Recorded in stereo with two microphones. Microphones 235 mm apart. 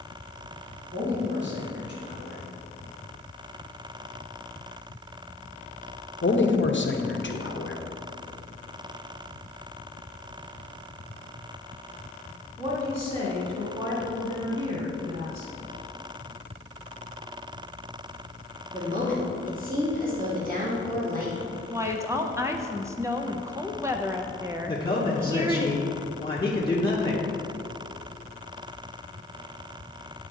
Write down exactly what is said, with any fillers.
Only four seconds, by the way. Only for a second or two, however. What do you say to a quiet little dinner here, he asked. For a moment, it seemed as though the dam poured lightning. Why, it's all ice and snow and cold weather up there. The Coven said she, why, he could do nothing.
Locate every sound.
0.9 s a man speaking: 50° right (ahead or behind), 2 m
6.2 s a man speaking: 55° left (ahead or behind), 0.9 m
12.6 s a woman speaking: 25° right (ahead or behind), 2.5 m
18.7 s a woman speaking: 35° right (ahead or behind), 2 m
21.7 s a woman speaking: 10° right (ahead or behind), 0.5 m
24.7 s a man speaking: 20° left (ahead or behind), 1.0 m